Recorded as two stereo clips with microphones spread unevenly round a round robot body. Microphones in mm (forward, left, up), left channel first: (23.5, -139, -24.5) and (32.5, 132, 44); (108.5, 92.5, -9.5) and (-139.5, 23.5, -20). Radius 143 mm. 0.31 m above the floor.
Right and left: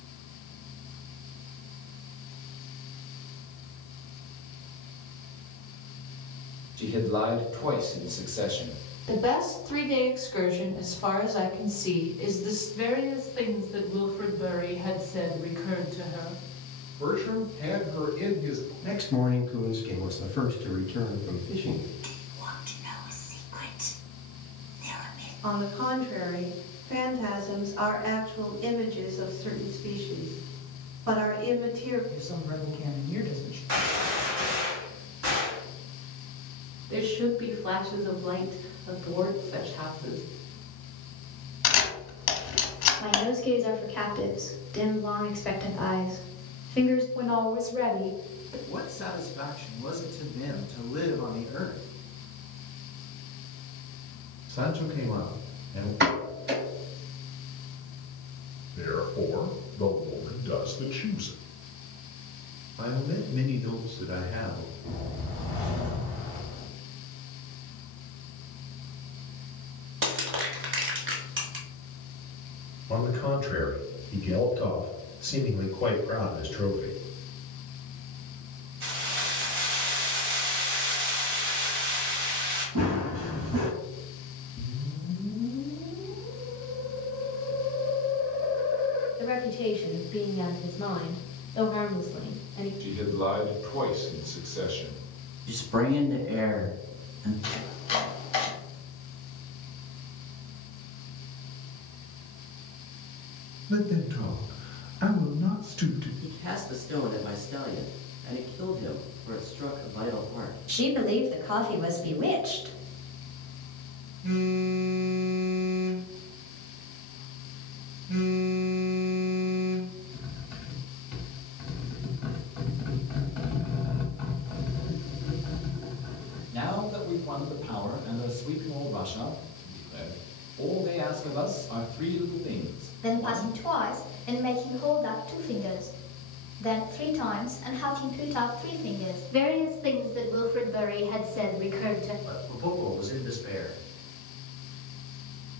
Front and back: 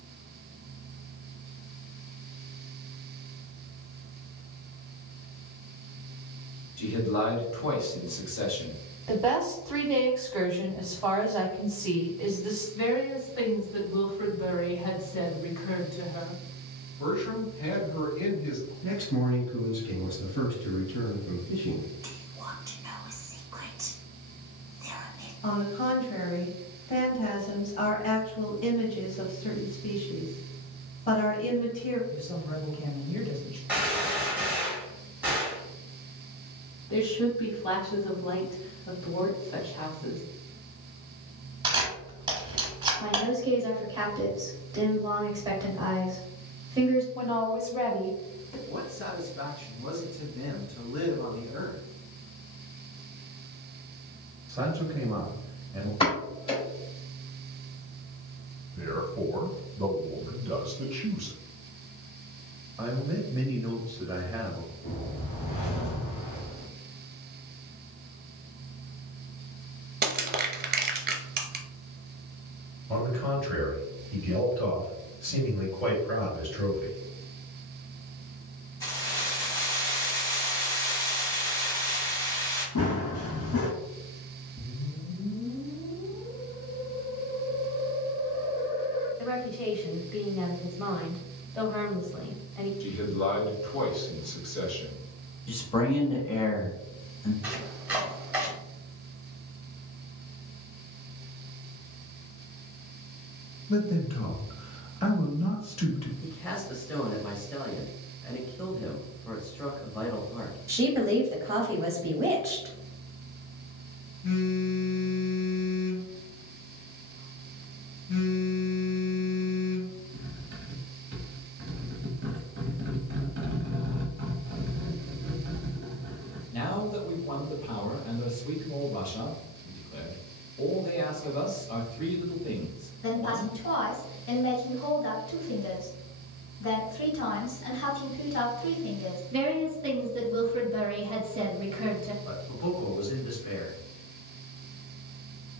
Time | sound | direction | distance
6.8 | a man speaking | straight ahead | 1.2 m
9.1 | a woman speaking | 105° right | 0.9 m
12.8 | a woman speaking | 20° right | 1.4 m
17.0 | a man speaking | 15° left | 1.4 m
18.8 | a man speaking | 45° right | 1.2 m
22.0 | whispering | 140° left | 0.9 m
25.4 | a woman speaking | 75° left | 1.8 m
32.1 | a woman speaking | 65° right | 1.2 m
33.7 | a gunshot | 120° left | 1.5 m
36.9 | a woman speaking | 85° left | 1.8 m
41.6 | a camera shutter | 90° right | 0.7 m
43.0 | a woman speaking | 125° right | 0.9 m
47.1 | a woman speaking | 10° right | 0.9 m
48.7 | a man speaking | 15° right | 1.6 m
54.5 | a man speaking | 155° left | 0.9 m
56.0 | a pop | 60° left | 0.9 m
58.8 | a man speaking | 130° right | 1.4 m
62.8 | a man speaking | 155° left | 0.9 m
64.8 | a whoosh | 35° left | 1.6 m
70.0 | crushing | 140° left | 0.7 m
72.9 | a man speaking | 65° right | 1.6 m
78.8 | keys jangling | 95° left | 1.4 m
82.8 | running footsteps | 50° left | 1.5 m
84.6 | a whoosh | 15° right | 1.7 m
89.2 | a woman speaking | 70° right | 0.9 m
92.8 | a man speaking | 35° left | 1.3 m
95.5 | a man speaking | 60° left | 0.9 m
97.4 | chopping | 85° right | 0.9 m
103.7 | a man speaking | 55° left | 0.9 m
106.2 | a man speaking | 100° left | 0.9 m
110.7 | a woman speaking | 125° left | 1.1 m
114.2 | a phone buzzing | 20° left | 1.6 m
120.1 | cutlery clinking | 175° right | 0.7 m
126.5 | a man speaking | 55° left | 1.0 m
133.0 | a woman speaking | 20° right | 1.4 m
139.3 | a woman speaking | 135° left | 1.4 m
142.2 | a man speaking | 35° left | 2.0 m